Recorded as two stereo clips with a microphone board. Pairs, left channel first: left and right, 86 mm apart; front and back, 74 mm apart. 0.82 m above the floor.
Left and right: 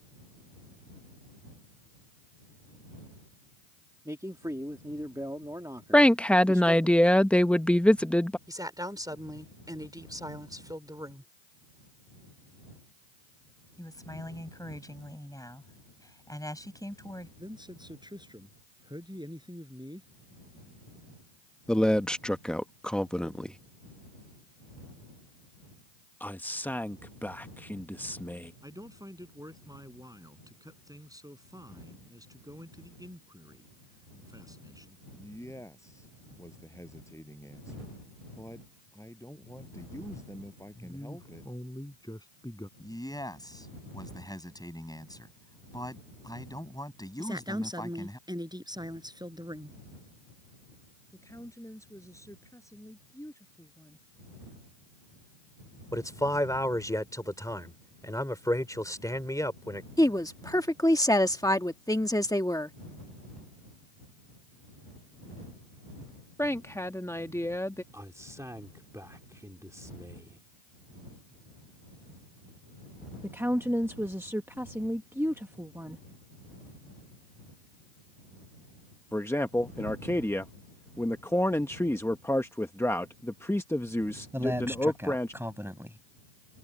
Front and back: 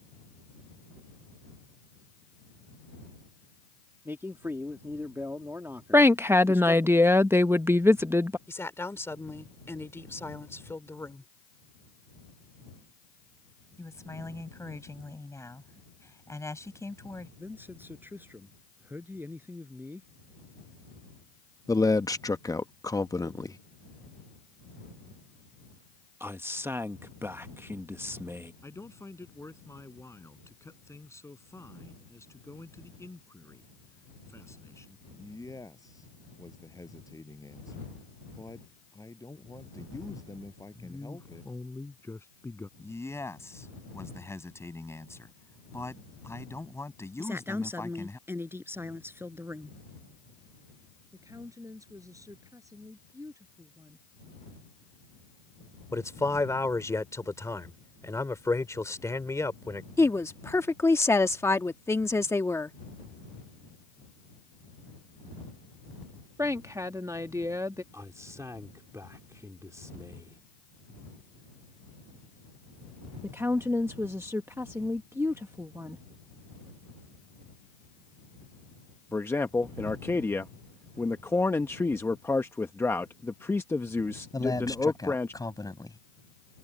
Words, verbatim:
making free with neither bell nor knocker. Frank had an idea they would be visited by... He sat down suddenly, and a deep silence filled the room. He was smiling encouragingly now, and as she came toward... Then said Sir Tristram, heard ye anything of me? The lad struck out confidently. I sank back in dismay. I don't find it worth my while to cut things so fine as to go into the inquiry. Fascination. Yes, was the hesitating answer. But I don't want to use them if I can You've help it. Only just begun. Yes, was the hesitating answer. But I don't want to use Sat them down if suddenly, I can help. And a deep silence filled the room. The countenance was a surpassingly beautiful one. But it's five hours yet till the time, and I'm afraid she'll stand me up when it... He was perfectly satisfied with things as they were. Frank had an idea that... I sank back in dismay. The countenance was a surpassingly beautiful one. For example, in Arcadia, when the corn and trees were parched with drought, the priest of Zeus dipped an oak branch confidently.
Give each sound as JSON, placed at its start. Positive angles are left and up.
{"t": 4.0, "sound": "a man speaking", "azimuth_deg": -130}
{"t": 5.9, "sound": "a woman speaking", "azimuth_deg": 160}
{"t": 8.5, "sound": "a woman speaking", "azimuth_deg": -50}
{"t": 13.8, "sound": "a woman speaking", "azimuth_deg": 45}
{"t": 17.4, "sound": "a man speaking", "azimuth_deg": -120}
{"t": 21.7, "sound": "a man speaking", "azimuth_deg": 10}
{"t": 26.2, "sound": "a man speaking", "azimuth_deg": 145}
{"t": 28.6, "sound": "a man speaking", "azimuth_deg": -50}
{"t": 35.1, "sound": "a man speaking", "azimuth_deg": 35}
{"t": 40.8, "sound": "a man speaking", "azimuth_deg": 50}
{"t": 42.8, "sound": "a man speaking", "azimuth_deg": 50}
{"t": 47.2, "sound": "a woman speaking", "azimuth_deg": -125}
{"t": 51.1, "sound": "a woman speaking", "azimuth_deg": 140}
{"t": 55.9, "sound": "a man speaking", "azimuth_deg": 45}
{"t": 60.0, "sound": "a woman speaking", "azimuth_deg": 50}
{"t": 66.4, "sound": "a woman speaking", "azimuth_deg": 140}
{"t": 67.9, "sound": "a man speaking", "azimuth_deg": -140}
{"t": 73.2, "sound": "a woman speaking", "azimuth_deg": -140}
{"t": 79.1, "sound": "a man speaking", "azimuth_deg": 40}
{"t": 84.3, "sound": "a man speaking", "azimuth_deg": -30}